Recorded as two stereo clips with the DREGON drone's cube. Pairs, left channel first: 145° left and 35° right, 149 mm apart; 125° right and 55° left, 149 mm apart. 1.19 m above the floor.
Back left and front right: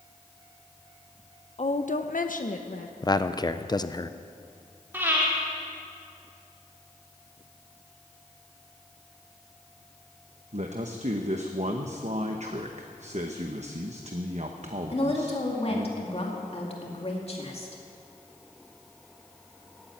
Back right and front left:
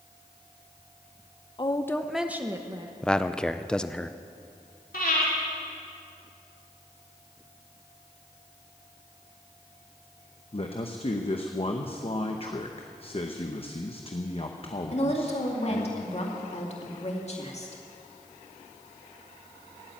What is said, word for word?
Oh, don't mention it, Red. But I don't care. It doesn't hurt. Let us do this one sly trick, says Ulysses to Neoptolemus. And the little toad went and brought out a great chest.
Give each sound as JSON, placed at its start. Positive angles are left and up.
{"t": 1.6, "sound": "a woman speaking", "azimuth_deg": -175, "distance_m": 0.8}
{"t": 3.0, "sound": "a man speaking", "azimuth_deg": 155, "distance_m": 0.5}
{"t": 4.9, "sound": "breathing", "azimuth_deg": -110, "distance_m": 3.0}
{"t": 10.5, "sound": "a man speaking", "azimuth_deg": -75, "distance_m": 0.9}
{"t": 14.9, "sound": "a woman speaking", "azimuth_deg": -165, "distance_m": 2.0}